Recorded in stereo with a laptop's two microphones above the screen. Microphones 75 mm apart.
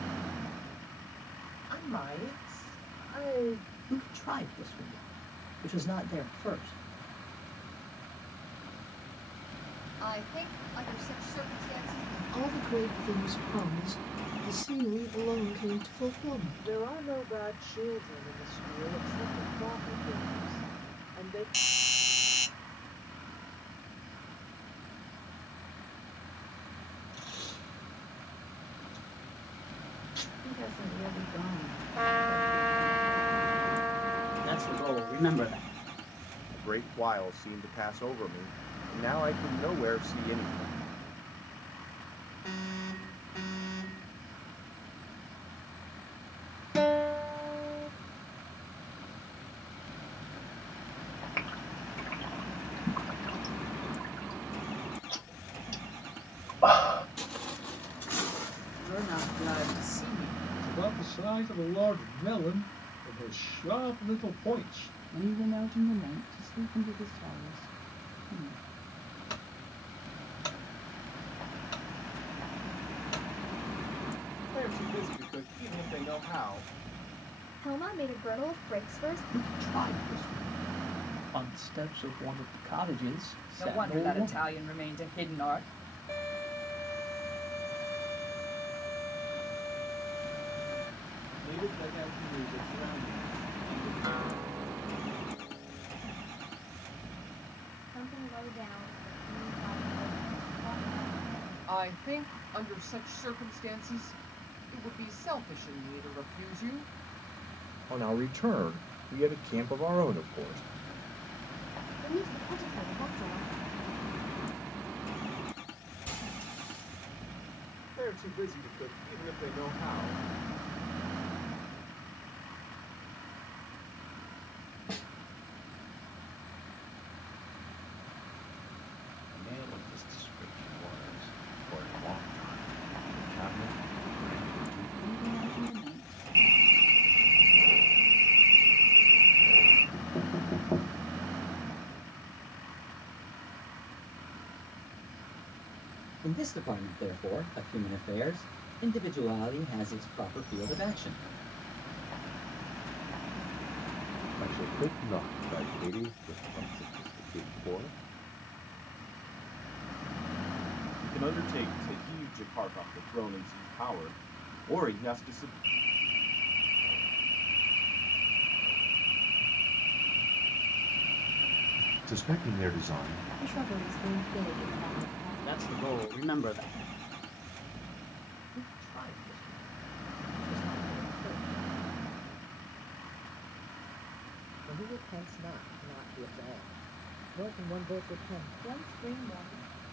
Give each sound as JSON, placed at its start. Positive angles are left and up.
{"t": 1.7, "sound": "a woman speaking", "side_deg": 70, "distance_m": 1.8}
{"t": 3.9, "sound": "a man speaking", "side_deg": 40, "distance_m": 1.8}
{"t": 10.0, "sound": "a woman speaking", "side_deg": 60, "distance_m": 2.0}
{"t": 12.1, "sound": "a woman speaking", "side_deg": 70, "distance_m": 2.0}
{"t": 16.6, "sound": "a woman speaking", "side_deg": 50, "distance_m": 2.5}
{"t": 21.5, "sound": "a doorbell", "side_deg": 0, "distance_m": 0.7}
{"t": 27.1, "sound": "tape being pulled", "side_deg": 75, "distance_m": 2.0}
{"t": 30.4, "sound": "a woman speaking", "side_deg": 30, "distance_m": 1.7}
{"t": 32.0, "sound": "a trumpet", "side_deg": -10, "distance_m": 0.9}
{"t": 34.5, "sound": "a man speaking", "side_deg": 55, "distance_m": 1.5}
{"t": 36.5, "sound": "a man speaking", "side_deg": 50, "distance_m": 0.5}
{"t": 42.5, "sound": "an alarm", "side_deg": 45, "distance_m": 3.0}
{"t": 46.8, "sound": "a guitar", "side_deg": 5, "distance_m": 0.9}
{"t": 51.4, "sound": "a gasp", "side_deg": 40, "distance_m": 2.5}
{"t": 57.2, "sound": "footsteps", "side_deg": 5, "distance_m": 1.0}
{"t": 58.8, "sound": "a woman speaking", "side_deg": 40, "distance_m": 2.0}
{"t": 60.5, "sound": "a man speaking", "side_deg": 70, "distance_m": 2.5}
{"t": 65.1, "sound": "a woman speaking", "side_deg": -60, "distance_m": 0.9}
{"t": 69.3, "sound": "a clunk", "side_deg": 75, "distance_m": 3.0}
{"t": 74.5, "sound": "a man speaking", "side_deg": 50, "distance_m": 1.9}
{"t": 77.6, "sound": "a woman speaking", "side_deg": 45, "distance_m": 1.6}
{"t": 79.3, "sound": "a man speaking", "side_deg": 60, "distance_m": 2.5}
{"t": 81.3, "sound": "a man speaking", "side_deg": -60, "distance_m": 1.0}
{"t": 83.6, "sound": "a woman speaking", "side_deg": 20, "distance_m": 1.6}
{"t": 86.1, "sound": "a violin", "side_deg": 45, "distance_m": 1.1}
{"t": 91.4, "sound": "a man speaking", "side_deg": 65, "distance_m": 1.4}
{"t": 94.0, "sound": "a guitar", "side_deg": -55, "distance_m": 0.5}
{"t": 97.9, "sound": "a woman speaking", "side_deg": 20, "distance_m": 1.7}
{"t": 101.7, "sound": "a woman speaking", "side_deg": -45, "distance_m": 1.1}
{"t": 107.9, "sound": "a man speaking", "side_deg": -60, "distance_m": 0.8}
{"t": 112.0, "sound": "a woman speaking", "side_deg": 65, "distance_m": 0.8}
{"t": 116.1, "sound": "frying", "side_deg": 20, "distance_m": 1.3}
{"t": 118.0, "sound": "a man speaking", "side_deg": 40, "distance_m": 3.0}
{"t": 124.9, "sound": "a snare drum", "side_deg": 20, "distance_m": 1.7}
{"t": 129.3, "sound": "a man speaking", "side_deg": 25, "distance_m": 1.8}
{"t": 135.0, "sound": "a woman speaking", "side_deg": 70, "distance_m": 2.5}
{"t": 136.3, "sound": "an alarm", "side_deg": -55, "distance_m": 0.7}
{"t": 139.9, "sound": "knocking", "side_deg": 65, "distance_m": 1.2}
{"t": 146.2, "sound": "a man speaking", "side_deg": 75, "distance_m": 2.5}
{"t": 150.3, "sound": "a whoosh", "side_deg": 35, "distance_m": 2.0}
{"t": 154.4, "sound": "a man speaking", "side_deg": 50, "distance_m": 0.5}
{"t": 161.0, "sound": "a man speaking", "side_deg": 35, "distance_m": 1.3}
{"t": 165.6, "sound": "an alarm", "side_deg": 60, "distance_m": 1.9}
{"t": 172.1, "sound": "a man speaking", "side_deg": -35, "distance_m": 0.8}
{"t": 173.4, "sound": "a woman speaking", "side_deg": 0, "distance_m": 1.4}
{"t": 175.4, "sound": "a man speaking", "side_deg": 70, "distance_m": 0.5}
{"t": 178.6, "sound": "a man speaking", "side_deg": 70, "distance_m": 2.5}
{"t": 184.7, "sound": "a man speaking", "side_deg": -75, "distance_m": 0.6}
{"t": 188.6, "sound": "a woman speaking", "side_deg": 20, "distance_m": 1.4}